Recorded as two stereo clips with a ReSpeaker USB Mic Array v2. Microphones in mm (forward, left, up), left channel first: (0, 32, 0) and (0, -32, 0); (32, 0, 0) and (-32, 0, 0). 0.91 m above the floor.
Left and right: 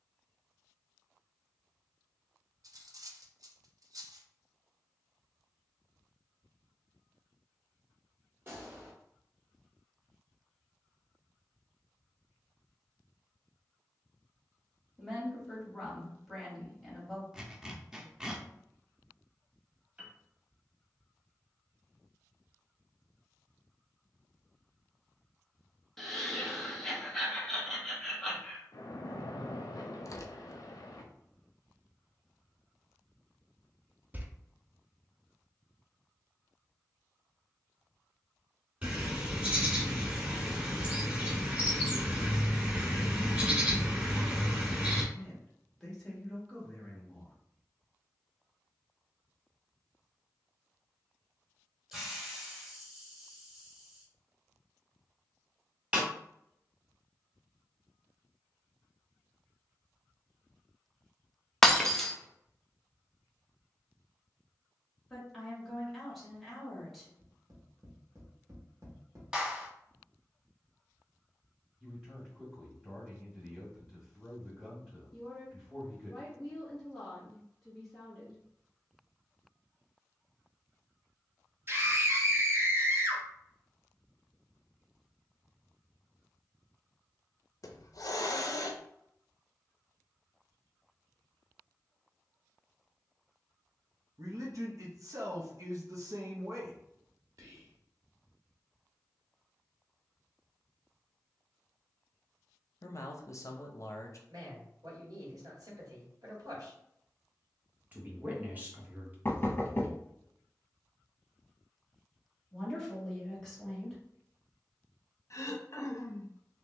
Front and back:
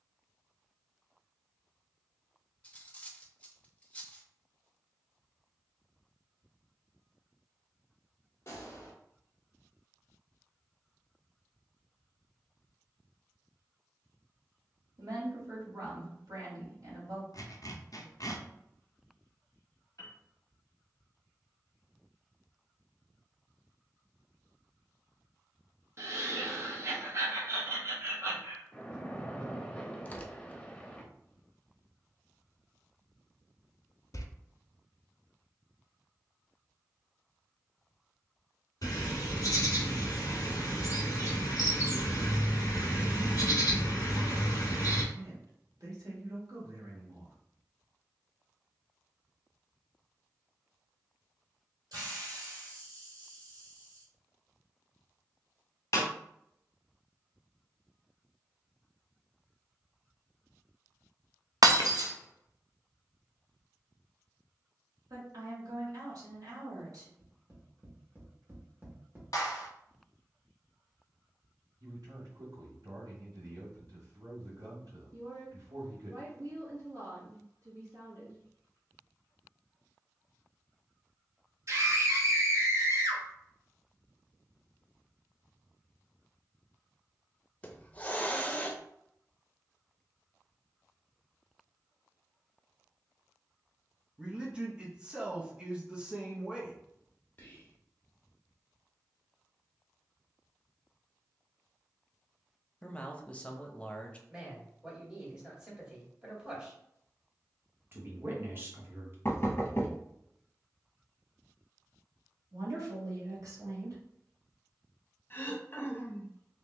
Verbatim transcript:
The men preferred rum, brandy, and above Ned, they say you don't go there anymore. But I am going out in an hour or two. He returned quickly, darting into the open to throw the gun to them. He ordered, before he could... right wheel into lawn, to be sounded. Religion itself is the same way. D. Her mouth was somewhat large. Man, what you need is not sympathy, but a push. To be witness of your... Wonderful, Lita exclaimed.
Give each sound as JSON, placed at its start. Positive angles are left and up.
{"t": 2.6, "sound": "cutlery clinking", "azimuth_deg": -65, "distance_m": 0.6}
{"t": 8.5, "sound": "a gunshot", "azimuth_deg": -45, "distance_m": 1.3}
{"t": 15.0, "sound": "a woman speaking", "azimuth_deg": 175, "distance_m": 2.0}
{"t": 17.3, "sound": "a zipper", "azimuth_deg": -15, "distance_m": 0.6}
{"t": 20.0, "sound": "a piano", "azimuth_deg": -25, "distance_m": 1.2}
{"t": 26.0, "sound": "laughter", "azimuth_deg": 170, "distance_m": 1.2}
{"t": 28.7, "sound": "a splash", "azimuth_deg": 75, "distance_m": 0.6}
{"t": 30.1, "sound": "tearing paper", "azimuth_deg": 65, "distance_m": 0.5}
{"t": 34.1, "sound": "a door slam", "azimuth_deg": -30, "distance_m": 0.5}
{"t": 38.8, "sound": "a bird", "azimuth_deg": -25, "distance_m": 1.5}
{"t": 45.1, "sound": "a man speaking", "azimuth_deg": 165, "distance_m": 1.6}
{"t": 51.9, "sound": "a hiss", "azimuth_deg": -175, "distance_m": 2.0}
{"t": 55.9, "sound": "a snare drum", "azimuth_deg": -30, "distance_m": 1.3}
{"t": 61.6, "sound": "breaking glass", "azimuth_deg": 170, "distance_m": 0.6}
{"t": 65.1, "sound": "a woman speaking", "azimuth_deg": 175, "distance_m": 2.0}
{"t": 67.2, "sound": "tapping", "azimuth_deg": -115, "distance_m": 1.3}
{"t": 69.3, "sound": "a clap", "azimuth_deg": -20, "distance_m": 1.2}
{"t": 71.8, "sound": "a man speaking", "azimuth_deg": 175, "distance_m": 2.0}
{"t": 75.1, "sound": "a woman speaking", "azimuth_deg": 180, "distance_m": 1.5}
{"t": 81.7, "sound": "a scream", "azimuth_deg": -145, "distance_m": 1.1}
{"t": 87.6, "sound": "a hiss", "azimuth_deg": 70, "distance_m": 0.6}
{"t": 94.2, "sound": "a man speaking", "azimuth_deg": -105, "distance_m": 0.8}
{"t": 97.4, "sound": "whispering", "azimuth_deg": -60, "distance_m": 1.5}
{"t": 102.8, "sound": "a man speaking", "azimuth_deg": 70, "distance_m": 0.7}
{"t": 104.3, "sound": "a man speaking", "azimuth_deg": -100, "distance_m": 2.0}
{"t": 107.9, "sound": "a woman speaking", "azimuth_deg": -145, "distance_m": 1.1}
{"t": 109.2, "sound": "knocking", "azimuth_deg": 40, "distance_m": 0.8}
{"t": 112.5, "sound": "a woman speaking", "azimuth_deg": 165, "distance_m": 1.9}
{"t": 115.3, "sound": "throat clearing", "azimuth_deg": 55, "distance_m": 0.6}